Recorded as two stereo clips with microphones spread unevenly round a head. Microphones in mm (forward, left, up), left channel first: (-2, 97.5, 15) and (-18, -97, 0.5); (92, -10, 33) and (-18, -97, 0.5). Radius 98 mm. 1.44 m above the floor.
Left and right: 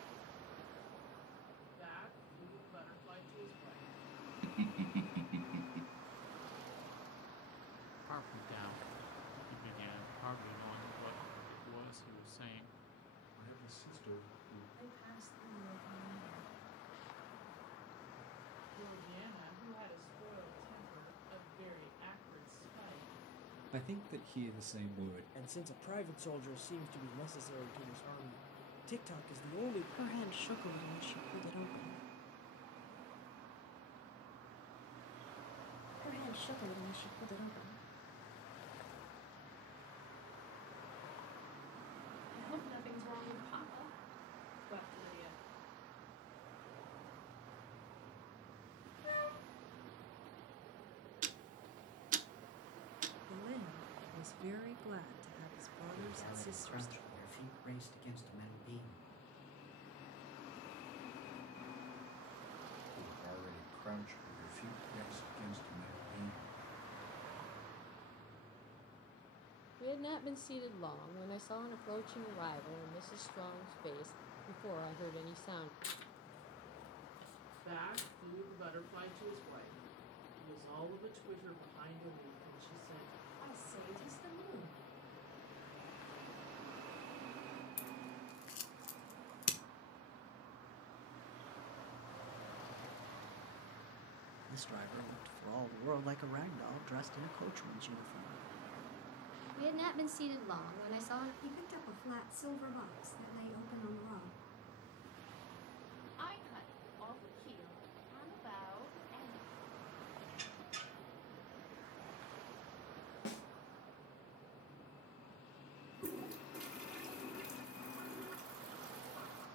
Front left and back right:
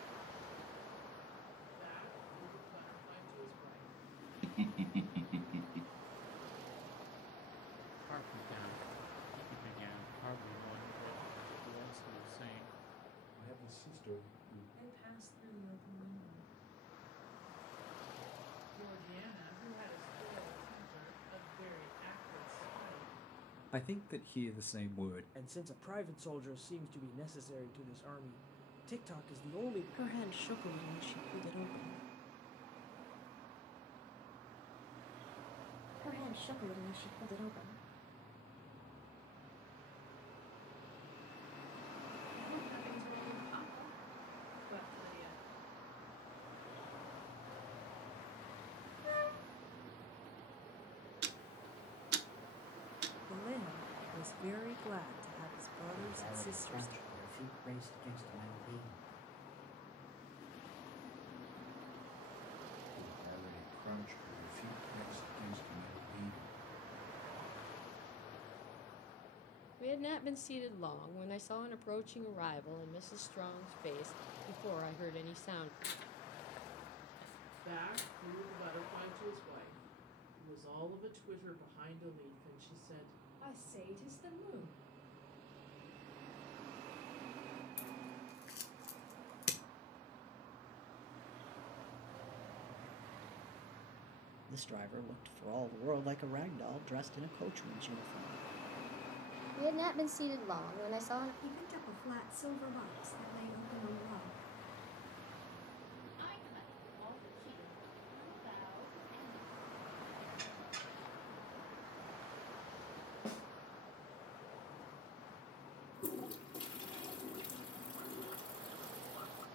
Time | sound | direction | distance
1.8 | a woman speaking | straight behind | 3.5 m
4.4 | laughter | 95° right | 0.8 m
8.1 | a man speaking | 75° left | 0.6 m
13.4 | a man speaking | 95° left | 2.0 m
14.8 | a woman speaking | 170° right | 4 m
18.8 | a woman speaking | 155° right | 2 m
23.7 | a man speaking | 40° right | 0.8 m
25.4 | a man speaking | 135° left | 0.6 m
29.9 | a woman speaking | 60° left | 0.5 m
36.0 | a woman speaking | 140° left | 2.0 m
42.3 | a woman speaking | 155° right | 3.5 m
49.0 | a flute | 35° left | 1.2 m
51.2 | ticking | 145° right | 0.7 m
53.3 | a woman speaking | 60° right | 0.8 m
56.0 | a man speaking | 120° left | 2.5 m
63.0 | a man speaking | 175° left | 3 m
69.8 | a woman speaking | 20° left | 0.6 m
75.8 | tearing paper | 55° left | 1.1 m
77.7 | a woman speaking | 135° right | 1.8 m
83.4 | a woman speaking | 160° left | 4 m
87.8 | scissors | 75° left | 1.0 m
94.5 | a man speaking | 100° right | 0.8 m
99.6 | a woman speaking | 75° right | 1.0 m
101.4 | a woman speaking | 55° left | 1.8 m
106.2 | a woman speaking | 170° left | 2.5 m
110.3 | a squeak | 150° right | 0.9 m
113.2 | a snare drum | 120° left | 1.6 m
115.9 | a toilet flushing | 5° right | 1.8 m